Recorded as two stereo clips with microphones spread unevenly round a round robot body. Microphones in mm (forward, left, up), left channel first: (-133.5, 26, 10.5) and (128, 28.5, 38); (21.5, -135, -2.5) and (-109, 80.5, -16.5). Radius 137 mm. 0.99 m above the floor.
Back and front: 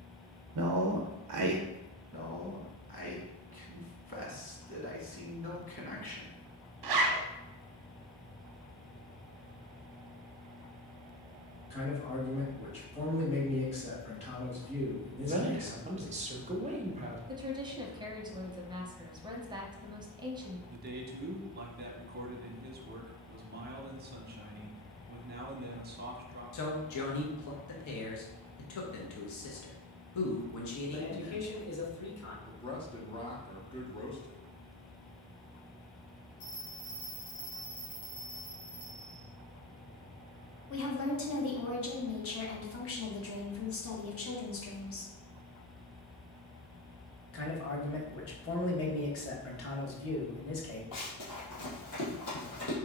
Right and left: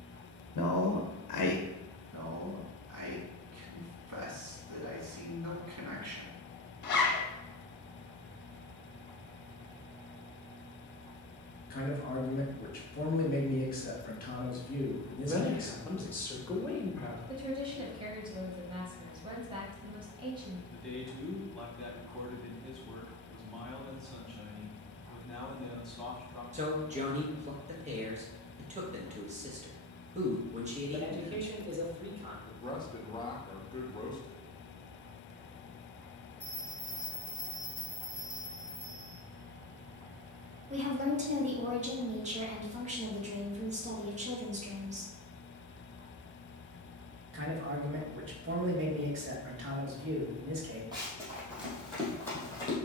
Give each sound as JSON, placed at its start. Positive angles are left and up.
{"t": 0.6, "sound": "a man speaking", "azimuth_deg": -25, "distance_m": 0.6}
{"t": 2.1, "sound": "a man speaking", "azimuth_deg": 125, "distance_m": 1.8}
{"t": 6.8, "sound": "a zipper", "azimuth_deg": 0, "distance_m": 0.7}
{"t": 11.7, "sound": "a man speaking", "azimuth_deg": -115, "distance_m": 1.5}
{"t": 15.1, "sound": "a man speaking", "azimuth_deg": 15, "distance_m": 0.8}
{"t": 17.3, "sound": "a woman speaking", "azimuth_deg": 70, "distance_m": 0.8}
{"t": 20.7, "sound": "a man speaking", "azimuth_deg": 35, "distance_m": 0.8}
{"t": 26.5, "sound": "a man speaking", "azimuth_deg": -175, "distance_m": 0.9}
{"t": 30.9, "sound": "a man speaking", "azimuth_deg": -175, "distance_m": 1.5}
{"t": 32.5, "sound": "a man speaking", "azimuth_deg": -125, "distance_m": 0.9}
{"t": 36.4, "sound": "a bell", "azimuth_deg": -160, "distance_m": 1.9}
{"t": 40.7, "sound": "a woman speaking", "azimuth_deg": 175, "distance_m": 1.4}
{"t": 47.3, "sound": "a man speaking", "azimuth_deg": 155, "distance_m": 1.5}
{"t": 50.9, "sound": "running footsteps", "azimuth_deg": -165, "distance_m": 2.0}